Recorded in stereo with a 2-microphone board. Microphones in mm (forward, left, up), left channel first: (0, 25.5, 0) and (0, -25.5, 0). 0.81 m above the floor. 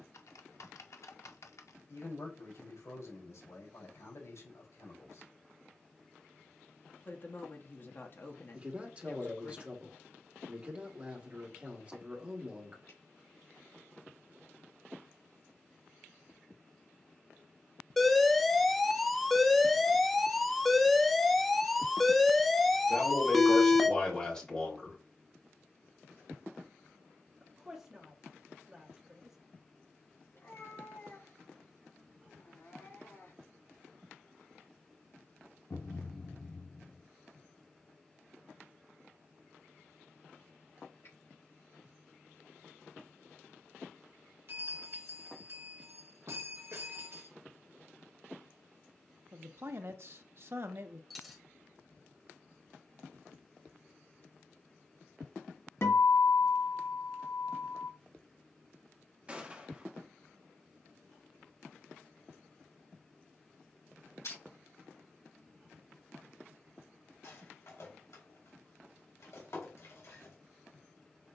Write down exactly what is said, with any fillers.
Even mercury can be frozen in this way by a combination of chemicals. But at the moment he was about to open it, he could not tell her it was trouble, and he could not laugh at her accounts of her own longer. That will make our supply last longer. Of course not, laughed Chris. Of the planet's sun, it would.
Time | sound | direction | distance
0.1 | typing on a keyboard | 70° left (ahead or behind) | 0.6 m
1.9 | a man speaking | 80° left | 3.5 m
7.0 | a woman speaking | 45° left (ahead or behind) | 1.0 m
8.5 | a man speaking | 25° right (ahead or behind) | 1.4 m
12.9 | a finger snap | 75° left (ahead or behind) | 3 m
18.0 | an alarm | centre (ahead or behind) | 0.6 m
22.9 | a man speaking | 15° left (ahead or behind) | 2.5 m
27.4 | a woman speaking | 10° right (ahead or behind) | 1.4 m
30.3 | a cat meowing | 60° left (ahead or behind) | 2.5 m
35.7 | a thud | 75° left (ahead or behind) | 0.8 m
41.0 | a finger snap | 55° left (ahead or behind) | 3 m
44.5 | a bell | 60° right (ahead or behind) | 1.0 m
49.3 | a man speaking | 55° right (ahead or behind) | 0.7 m
51.1 | a dropped coin | 5° right (ahead or behind) | 1.2 m
55.8 | a guitar | 55° left (ahead or behind) | 1.2 m
59.3 | a gunshot | 25° right (ahead or behind) | 1.0 m
64.2 | crushing | 65° left (ahead or behind) | 3.5 m
67.2 | a rattle | 65° left (ahead or behind) | 2.5 m